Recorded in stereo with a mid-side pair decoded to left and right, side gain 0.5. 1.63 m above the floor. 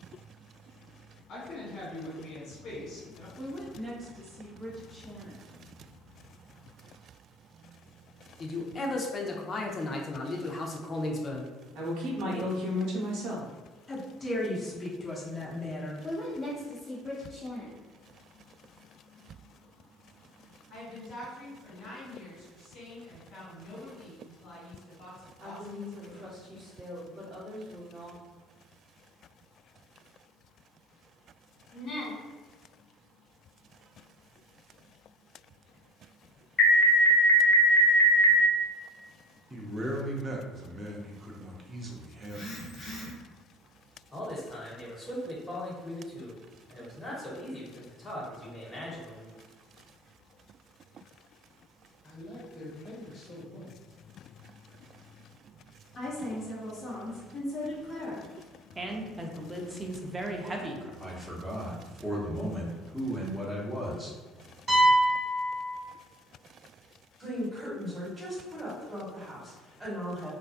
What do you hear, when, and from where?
1.3 s a woman speaking: 65° left, 1.7 m
3.4 s a woman speaking: 15° right, 0.7 m
8.4 s a man speaking: 35° left, 0.6 m
11.8 s a woman speaking: 70° right, 0.8 m
13.9 s a woman speaking: 30° left, 1.0 m
16.0 s a woman speaking: 25° left, 0.6 m
20.7 s a woman speaking: 65° left, 1.6 m
25.4 s a woman speaking: 15° right, 1.2 m
31.7 s a woman speaking: 65° left, 1.5 m
36.6 s an alarm: 40° left, 0.6 m
39.5 s a man speaking: 25° right, 0.6 m
42.2 s a phone buzzing: 30° left, 1.0 m
44.1 s a man speaking: 20° left, 1.2 m
52.0 s a man speaking: 40° left, 1.2 m
56.0 s a woman speaking: 30° left, 0.9 m
58.8 s a woman speaking: 25° right, 0.6 m
61.0 s a man speaking: 10° right, 1.0 m
64.7 s a piano: 30° right, 1.0 m
67.2 s a woman speaking: 20° right, 1.4 m